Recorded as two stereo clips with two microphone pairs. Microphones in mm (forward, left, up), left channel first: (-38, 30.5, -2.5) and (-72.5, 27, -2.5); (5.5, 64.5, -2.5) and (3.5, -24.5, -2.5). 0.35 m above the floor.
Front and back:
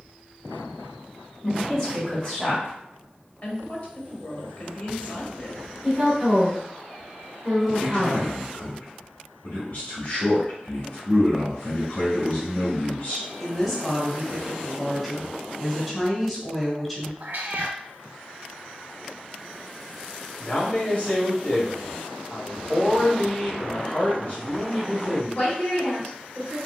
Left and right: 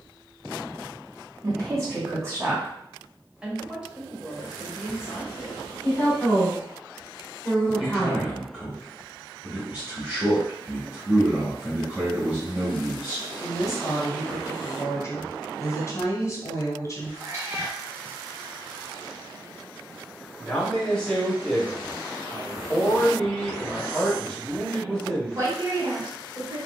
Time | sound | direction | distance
1.4 | a woman speaking | 70° right | 1.9 m
3.4 | a woman speaking | 15° right | 1.1 m
5.8 | a woman speaking | 115° left | 1.4 m
7.8 | a man speaking | 20° right | 1.3 m
13.4 | a woman speaking | 85° left | 1.2 m
17.2 | a cat meowing | 155° right | 0.8 m
20.4 | a man speaking | 15° left | 1.2 m
25.4 | a woman speaking | 60° right | 1.8 m